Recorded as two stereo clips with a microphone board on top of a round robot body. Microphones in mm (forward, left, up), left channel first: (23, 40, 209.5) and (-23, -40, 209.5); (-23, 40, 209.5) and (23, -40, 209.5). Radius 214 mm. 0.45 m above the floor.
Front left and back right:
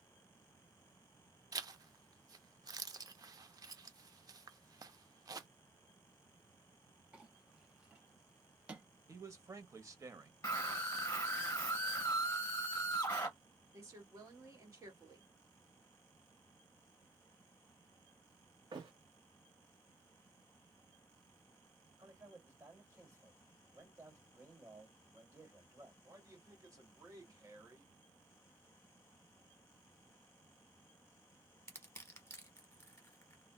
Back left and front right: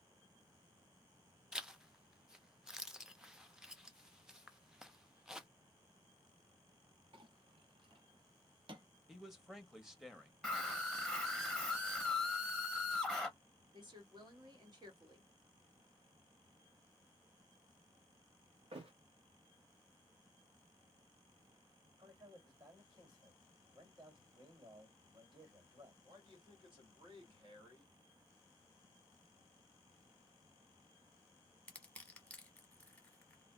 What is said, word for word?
He was frankly staring. They serve willingly and cheerfully. Undercover was Dominic Kingsford. Went down to Green Knoll where Deirdre fled. Why do you think it's a brig, Harry?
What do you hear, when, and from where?
1.5 s a zipper: 140° right, 0.7 m
7.1 s a clink: 45° right, 1.0 m
9.1 s a man speaking: 145° right, 1.0 m
10.4 s a scream: 25° left, 1.1 m
13.7 s a woman speaking: 75° right, 1.7 m
18.7 s a thud: 80° right, 0.6 m
22.0 s a man speaking: 70° right, 2.0 m
26.1 s a man speaking: 75° right, 1.9 m
31.7 s crushing: 65° left, 1.2 m